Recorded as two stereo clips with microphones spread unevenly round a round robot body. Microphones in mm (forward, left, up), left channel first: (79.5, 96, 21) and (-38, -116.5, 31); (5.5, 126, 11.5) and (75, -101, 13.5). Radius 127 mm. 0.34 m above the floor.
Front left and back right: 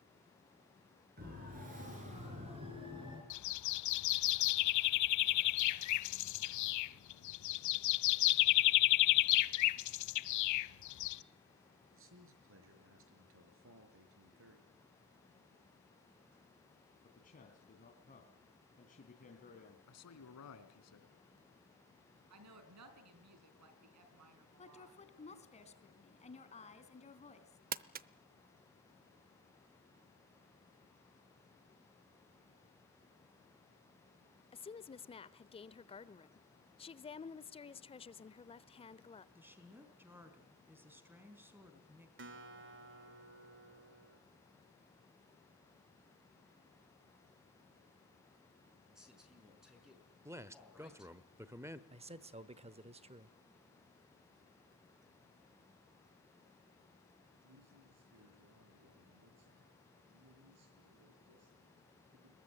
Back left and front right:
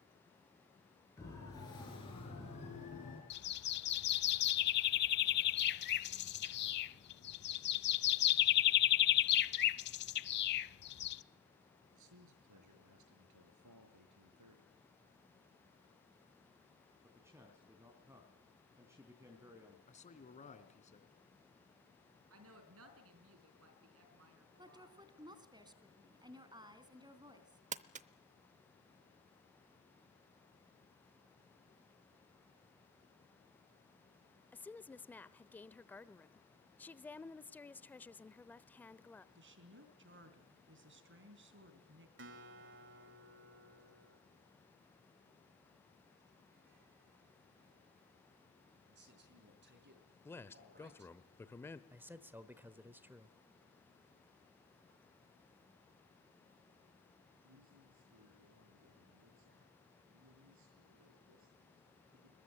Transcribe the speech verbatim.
She became very ill. I saw you arrive, he said. I know of nothing in music like the F minor. But your foot must bear scrutiny, and your eyes and your voice. As soon as Miss Mapp had gained her garden room, she examined the mysterious treasures in her left-hand glove. The Chinook jargon is a strange sort of nickname. Blast, Guthrum, the command. I said so because it is true.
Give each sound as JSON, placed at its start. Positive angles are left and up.
{"t": 1.2, "sound": "a siren", "azimuth_deg": -175, "distance_m": 8.5}
{"t": 3.3, "sound": "a bird", "azimuth_deg": 60, "distance_m": 0.7}
{"t": 11.9, "sound": "a man speaking", "azimuth_deg": -85, "distance_m": 5.0}
{"t": 17.0, "sound": "a man speaking", "azimuth_deg": 5, "distance_m": 3.0}
{"t": 19.9, "sound": "a man speaking", "azimuth_deg": 45, "distance_m": 3.0}
{"t": 22.3, "sound": "a woman speaking", "azimuth_deg": -110, "distance_m": 4.5}
{"t": 24.6, "sound": "a woman speaking", "azimuth_deg": 0, "distance_m": 3.5}
{"t": 27.7, "sound": "crumpling", "azimuth_deg": -105, "distance_m": 0.7}
{"t": 34.5, "sound": "a woman speaking", "azimuth_deg": 35, "distance_m": 1.0}
{"t": 39.4, "sound": "a woman speaking", "azimuth_deg": -35, "distance_m": 4.0}
{"t": 42.2, "sound": "a guitar", "azimuth_deg": -95, "distance_m": 1.6}
{"t": 48.9, "sound": "a man speaking", "azimuth_deg": -30, "distance_m": 5.5}
{"t": 50.2, "sound": "a man speaking", "azimuth_deg": 170, "distance_m": 1.1}
{"t": 51.9, "sound": "a man speaking", "azimuth_deg": -145, "distance_m": 1.1}
{"t": 57.4, "sound": "a man speaking", "azimuth_deg": -95, "distance_m": 7.0}